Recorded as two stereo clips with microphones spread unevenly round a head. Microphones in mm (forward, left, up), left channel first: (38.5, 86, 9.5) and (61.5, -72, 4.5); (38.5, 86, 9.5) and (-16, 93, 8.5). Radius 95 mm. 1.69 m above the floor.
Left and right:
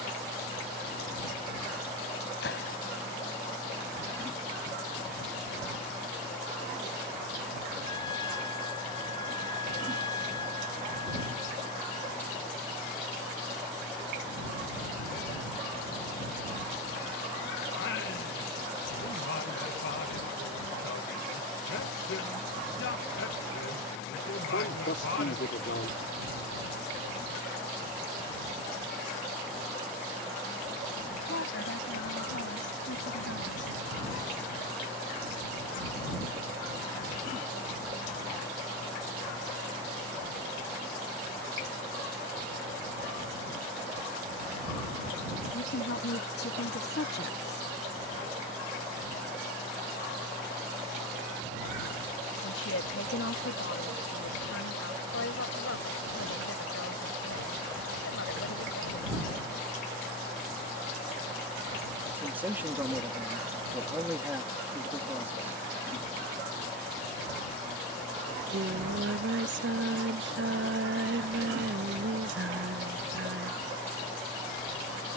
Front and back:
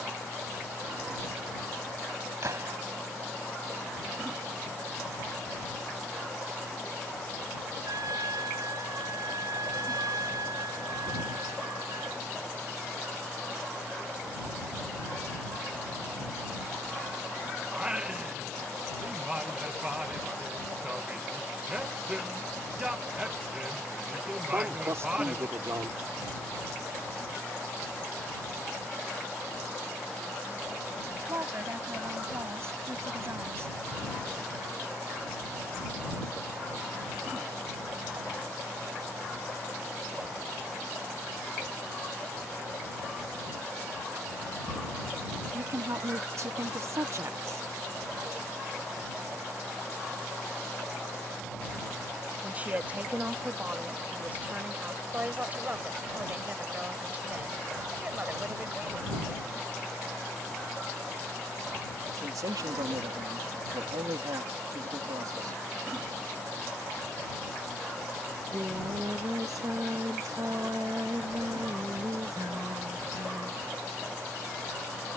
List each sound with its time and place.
2.4 s a gunshot: 140° left
7.8 s a trumpet: 170° left
17.7 s singing: 100° left
24.5 s a man speaking: 140° left
31.3 s a woman speaking: 130° left
45.5 s a woman speaking: 140° left
52.4 s a woman speaking: 110° left
55.1 s a woman speaking: 110° left
62.1 s a man speaking: 160° right
68.3 s singing: 120° right